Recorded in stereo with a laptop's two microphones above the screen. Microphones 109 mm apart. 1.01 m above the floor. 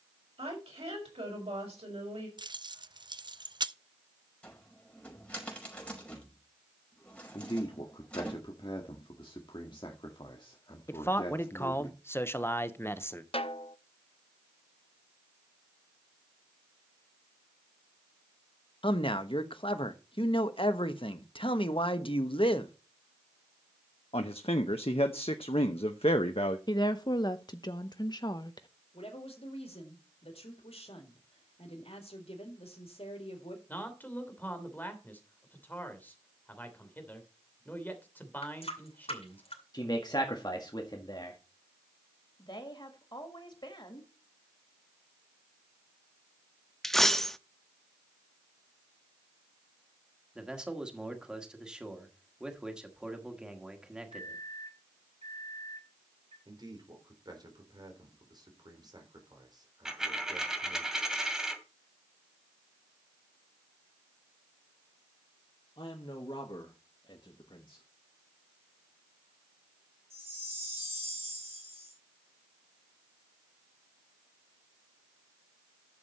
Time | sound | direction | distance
0.4 | a woman speaking | 75° right (ahead or behind) | 4.5 m
2.4 | keys jangling | 45° right (ahead or behind) | 0.5 m
4.4 | a cupboard door | 10° left (ahead or behind) | 5.5 m
7.3 | a man speaking | 50° left (ahead or behind) | 1.5 m
10.9 | a man speaking | 25° left (ahead or behind) | 0.8 m
13.3 | a snare drum | 65° left (ahead or behind) | 0.6 m
18.8 | a man speaking | 55° left (ahead or behind) | 1.2 m
24.1 | a man speaking | 65° left (ahead or behind) | 0.7 m
26.7 | a woman speaking | 45° left (ahead or behind) | 0.7 m
28.9 | a woman speaking | 70° left (ahead or behind) | 2 m
33.7 | a man speaking | 15° left (ahead or behind) | 3 m
38.4 | a running tap | 70° left (ahead or behind) | 2.5 m
39.7 | a man speaking | 40° left (ahead or behind) | 1.8 m
42.4 | a woman speaking | 50° left (ahead or behind) | 1.8 m
46.8 | a dropped coin | 5° left (ahead or behind) | 0.6 m
50.4 | a man speaking | 10° right (ahead or behind) | 1.2 m
54.1 | a microwave | 65° right (ahead or behind) | 8 m
56.5 | a man speaking | 40° right (ahead or behind) | 3.5 m
59.9 | a dropped coin | 5° right (ahead or behind) | 2 m
65.8 | a man speaking | 50° left (ahead or behind) | 1.7 m
70.1 | a chime | 70° right (ahead or behind) | 8 m